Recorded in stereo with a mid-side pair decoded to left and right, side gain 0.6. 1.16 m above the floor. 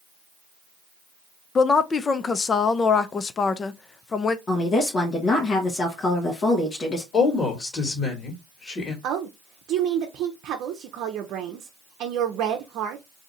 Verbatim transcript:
'Twill not be from Casal nor Aquasparta, from whence... Only this one did not have the self-color of the foliage to dis... Almost as many, she... Oh, do you mean the pink pebbles you call your brains? And your red heart?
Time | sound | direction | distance
1.6 | a woman speaking | 30° left | 0.6 m
4.5 | a woman speaking | 40° left | 1.1 m
7.1 | a woman speaking | 35° left | 1.7 m
9.0 | a woman speaking | 65° right | 0.7 m